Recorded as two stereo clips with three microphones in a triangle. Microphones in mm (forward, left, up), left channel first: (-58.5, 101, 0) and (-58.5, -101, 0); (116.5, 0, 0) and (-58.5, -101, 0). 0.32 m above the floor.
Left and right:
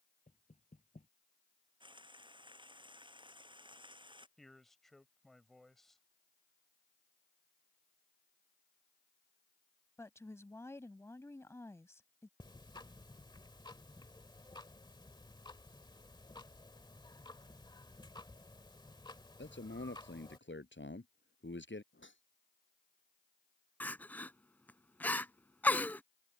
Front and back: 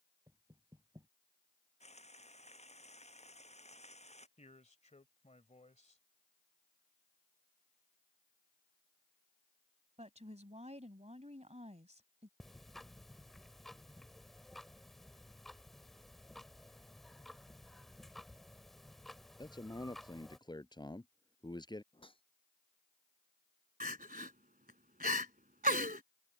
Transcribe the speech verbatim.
Tears choked my voice. But to his wide and wandering eyes, it That's a monoplane, declared Tom, who was getting...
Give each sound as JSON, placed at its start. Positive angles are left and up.
{"t": 0.3, "sound": "knocking", "azimuth_deg": 140}
{"t": 1.8, "sound": "frying", "azimuth_deg": -25}
{"t": 4.4, "sound": "a man speaking", "azimuth_deg": 0}
{"t": 10.0, "sound": "a woman speaking", "azimuth_deg": 165}
{"t": 12.4, "sound": "ticking", "azimuth_deg": 115}
{"t": 19.4, "sound": "a man speaking", "azimuth_deg": 95}
{"t": 21.9, "sound": "a whoosh", "azimuth_deg": 90}
{"t": 23.8, "sound": "crying", "azimuth_deg": 170}